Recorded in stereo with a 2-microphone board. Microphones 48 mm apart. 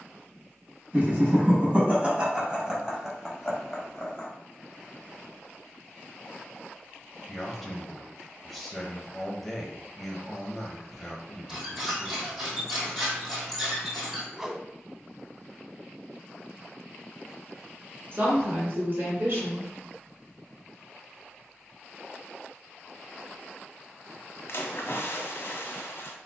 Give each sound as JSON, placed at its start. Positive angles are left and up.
{"t": 0.9, "sound": "laughter", "side_deg": -35, "distance_m": 2.5}
{"t": 7.3, "sound": "a man speaking", "side_deg": 0, "distance_m": 1.0}
{"t": 11.5, "sound": "a squeak", "side_deg": -15, "distance_m": 2.5}
{"t": 14.3, "sound": "a whoosh", "side_deg": -10, "distance_m": 0.6}
{"t": 18.1, "sound": "a woman speaking", "side_deg": -40, "distance_m": 2.5}
{"t": 24.5, "sound": "a splash", "side_deg": 55, "distance_m": 1.0}